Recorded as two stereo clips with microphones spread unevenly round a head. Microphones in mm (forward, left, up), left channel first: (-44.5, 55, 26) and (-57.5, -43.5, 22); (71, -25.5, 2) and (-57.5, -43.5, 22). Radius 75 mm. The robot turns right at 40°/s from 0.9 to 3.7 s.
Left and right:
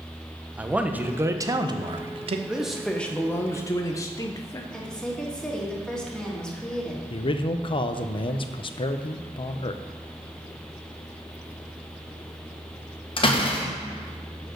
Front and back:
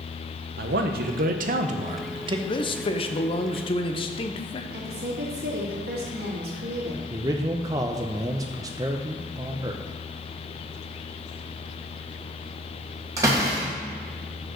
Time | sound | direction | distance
0.6 | a man speaking | 175° right | 0.8 m
2.5 | a man speaking | 20° right | 0.7 m
4.7 | a woman speaking | 165° left | 2 m
7.1 | a man speaking | 115° left | 0.7 m
13.2 | a door slam | 115° left | 1.4 m